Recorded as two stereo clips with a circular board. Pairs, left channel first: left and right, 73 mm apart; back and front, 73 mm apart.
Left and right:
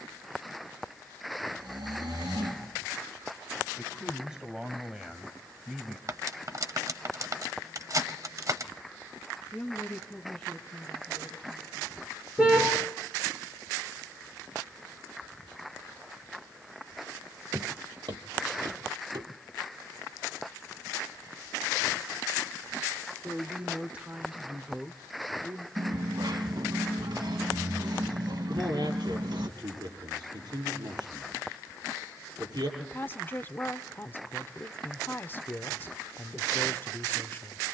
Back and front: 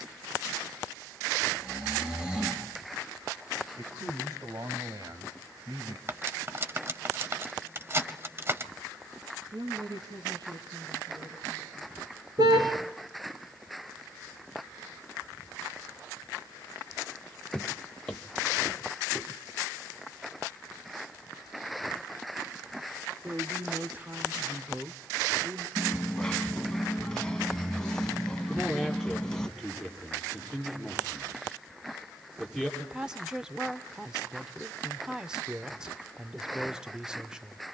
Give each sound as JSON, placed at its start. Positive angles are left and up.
{"t": 1.6, "sound": "snoring", "azimuth_deg": -80, "distance_m": 6.5}
{"t": 3.8, "sound": "a man speaking", "azimuth_deg": -10, "distance_m": 2.5}
{"t": 6.1, "sound": "cutlery clinking", "azimuth_deg": -50, "distance_m": 1.3}
{"t": 9.5, "sound": "a woman speaking", "azimuth_deg": 5, "distance_m": 4.5}
{"t": 12.4, "sound": "a car horn", "azimuth_deg": -15, "distance_m": 4.0}
{"t": 17.5, "sound": "footsteps", "azimuth_deg": -105, "distance_m": 0.8}
{"t": 23.2, "sound": "a woman speaking", "azimuth_deg": -35, "distance_m": 1.1}
{"t": 25.8, "sound": "a dropped coin", "azimuth_deg": -100, "distance_m": 1.7}
{"t": 28.5, "sound": "a man speaking", "azimuth_deg": -85, "distance_m": 8.0}
{"t": 32.8, "sound": "a woman speaking", "azimuth_deg": 70, "distance_m": 0.8}